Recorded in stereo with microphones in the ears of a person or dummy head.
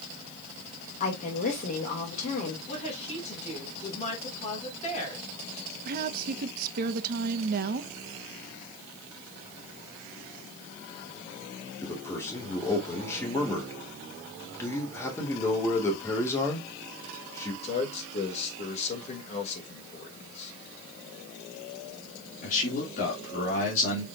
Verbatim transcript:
I've been listening all the time. What has she to do with my papa's affairs? Perhaps you could spare the time now? To the person who opened, she murmured, "Do you happen to know where the Perrys are?" She, besides this, there is something else of importance. As she looked up, her eyes on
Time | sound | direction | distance
1.0 | a woman speaking | 40° left (ahead or behind) | 3 m
2.7 | a woman speaking | 35° left (ahead or behind) | 3 m
5.8 | a woman speaking | 50° right (ahead or behind) | 0.8 m
11.8 | a man speaking | 10° left (ahead or behind) | 2.5 m
17.6 | a man speaking | 35° left (ahead or behind) | 3.5 m
22.4 | a man speaking | 45° left (ahead or behind) | 3.5 m